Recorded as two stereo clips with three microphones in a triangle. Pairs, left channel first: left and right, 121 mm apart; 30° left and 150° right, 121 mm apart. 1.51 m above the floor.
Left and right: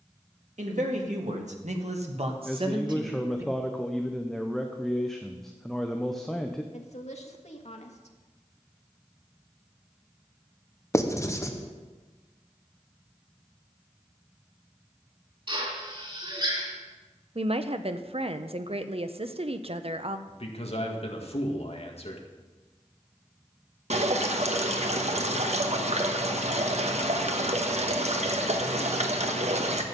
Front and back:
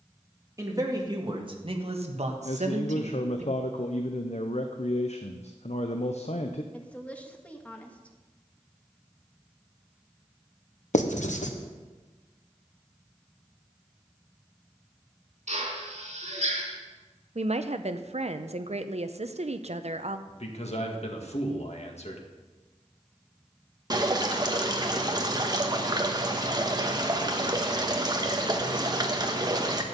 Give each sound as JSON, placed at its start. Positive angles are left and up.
{"t": 0.6, "sound": "a man speaking", "azimuth_deg": -85, "distance_m": 2.0}
{"t": 2.5, "sound": "a man speaking", "azimuth_deg": 5, "distance_m": 0.7}
{"t": 6.7, "sound": "a woman speaking", "azimuth_deg": 110, "distance_m": 1.5}
{"t": 10.9, "sound": "writing", "azimuth_deg": 25, "distance_m": 0.9}
{"t": 15.5, "sound": "a drill", "azimuth_deg": -135, "distance_m": 3.5}
{"t": 17.4, "sound": "a woman speaking", "azimuth_deg": -125, "distance_m": 0.7}
{"t": 20.3, "sound": "a man speaking", "azimuth_deg": 55, "distance_m": 1.8}
{"t": 23.9, "sound": "dripping", "azimuth_deg": -95, "distance_m": 1.1}